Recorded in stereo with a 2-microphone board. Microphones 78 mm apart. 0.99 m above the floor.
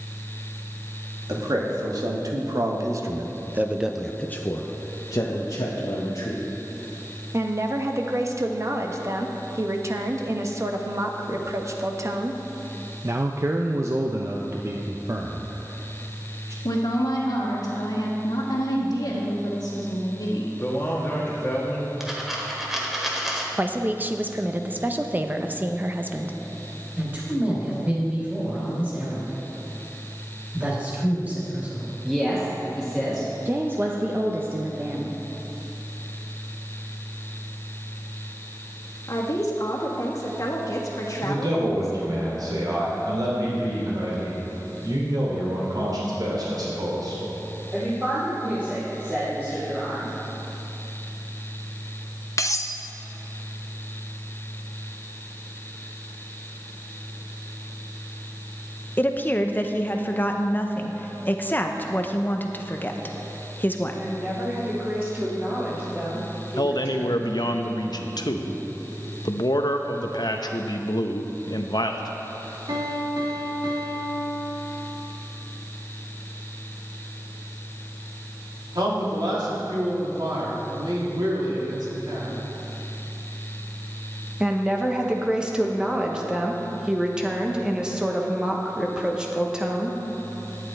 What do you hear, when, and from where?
1.3 s a man speaking: 60° right (ahead or behind), 1.9 m; by 6.5 s 60° left (ahead or behind), 1.7 m
7.3 s a woman speaking: 40° right (ahead or behind), 0.9 m
13.0 s a man speaking: 40° right (ahead or behind), 0.6 m
16.6 s a woman speaking: 70° left (ahead or behind), 1.8 m
20.6 s a man speaking: 20° left (ahead or behind), 1.3 m
22.0 s a dropped coin: 5° right (ahead or behind), 1.5 m
23.5 s a woman speaking: 25° right (ahead or behind), 0.6 m
27.0 s a man speaking: 25° right (ahead or behind), 3 m
32.0 s a man speaking: 5° right (ahead or behind), 1.5 m
33.5 s a woman speaking: 30° right (ahead or behind), 0.7 m
39.1 s a woman speaking: 45° left (ahead or behind), 1.6 m
41.2 s a man speaking: 65° right (ahead or behind), 2.5 m
47.7 s a woman speaking: 25° right (ahead or behind), 3 m
52.4 s cutlery clinking: 45° left (ahead or behind), 0.6 m
59.0 s a woman speaking: 25° left (ahead or behind), 0.7 m
64.0 s a woman speaking: 30° right (ahead or behind), 3 m
66.6 s a man speaking: 65° left (ahead or behind), 0.7 m
72.7 s a piano: 70° right (ahead or behind), 2.5 m
78.8 s a man speaking: 70° right (ahead or behind), 2.5 m
84.4 s a woman speaking: 10° right (ahead or behind), 1.1 m